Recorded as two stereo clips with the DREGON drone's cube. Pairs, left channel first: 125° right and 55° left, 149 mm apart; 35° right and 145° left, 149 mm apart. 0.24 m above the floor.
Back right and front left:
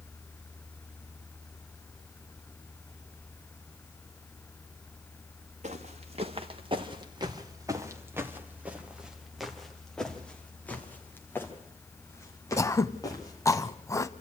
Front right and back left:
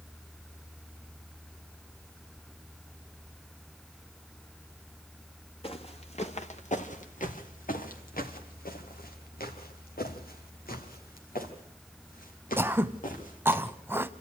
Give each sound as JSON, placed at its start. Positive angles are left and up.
{"t": 5.6, "sound": "footsteps", "azimuth_deg": 15, "distance_m": 2.5}
{"t": 12.6, "sound": "throat clearing", "azimuth_deg": -160, "distance_m": 0.6}